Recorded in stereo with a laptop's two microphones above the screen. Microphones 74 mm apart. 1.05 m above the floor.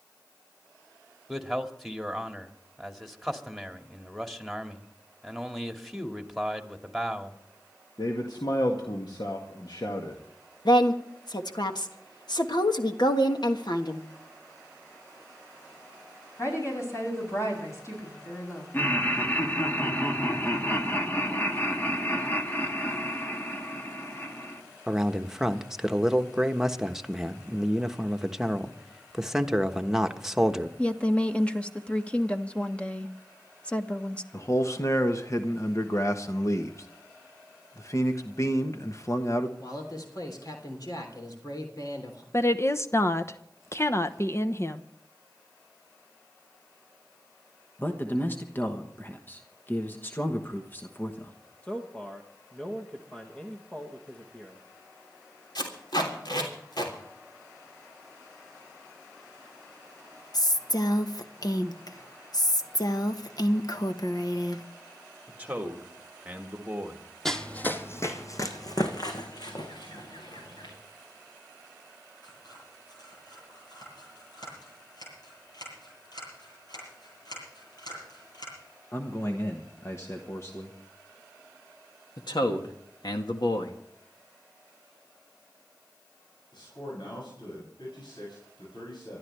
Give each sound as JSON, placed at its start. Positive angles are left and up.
{"t": 1.3, "sound": "a man speaking", "side_deg": 0, "distance_m": 2.0}
{"t": 8.0, "sound": "a man speaking", "side_deg": 60, "distance_m": 1.9}
{"t": 10.7, "sound": "a woman speaking", "side_deg": 70, "distance_m": 1.4}
{"t": 16.4, "sound": "a woman speaking", "side_deg": 40, "distance_m": 7.5}
{"t": 18.7, "sound": "laughter", "side_deg": 30, "distance_m": 1.7}
{"t": 24.9, "sound": "a man speaking", "side_deg": -5, "distance_m": 1.3}
{"t": 30.8, "sound": "a woman speaking", "side_deg": 15, "distance_m": 1.4}
{"t": 34.3, "sound": "a man speaking", "side_deg": 45, "distance_m": 1.1}
{"t": 39.6, "sound": "a man speaking", "side_deg": 60, "distance_m": 3.5}
{"t": 42.3, "sound": "a woman speaking", "side_deg": 35, "distance_m": 0.9}
{"t": 47.8, "sound": "a man speaking", "side_deg": 25, "distance_m": 1.1}
{"t": 51.6, "sound": "a man speaking", "side_deg": 20, "distance_m": 1.2}
{"t": 55.5, "sound": "tape being pulled", "side_deg": 75, "distance_m": 3.5}
{"t": 60.3, "sound": "a woman speaking", "side_deg": 60, "distance_m": 1.2}
{"t": 65.3, "sound": "a man speaking", "side_deg": -20, "distance_m": 1.6}
{"t": 67.2, "sound": "running footsteps", "side_deg": 5, "distance_m": 1.6}
{"t": 72.2, "sound": "scissors", "side_deg": 65, "distance_m": 9.5}
{"t": 78.9, "sound": "a man speaking", "side_deg": 40, "distance_m": 1.3}
{"t": 82.2, "sound": "a man speaking", "side_deg": 70, "distance_m": 1.8}
{"t": 86.5, "sound": "a man speaking", "side_deg": 85, "distance_m": 7.0}